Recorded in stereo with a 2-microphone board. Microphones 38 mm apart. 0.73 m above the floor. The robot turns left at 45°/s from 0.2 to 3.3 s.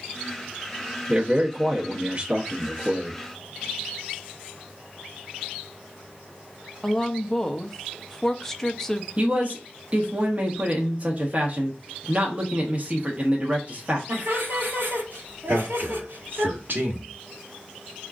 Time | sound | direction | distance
1.1 | a man speaking | 50° right | 1.0 m
6.8 | a woman speaking | 10° left (ahead or behind) | 0.6 m
9.2 | a man speaking | 35° right (ahead or behind) | 1.0 m
14.1 | laughter | 65° right (ahead or behind) | 1.4 m
15.5 | a man speaking | 55° right (ahead or behind) | 1.3 m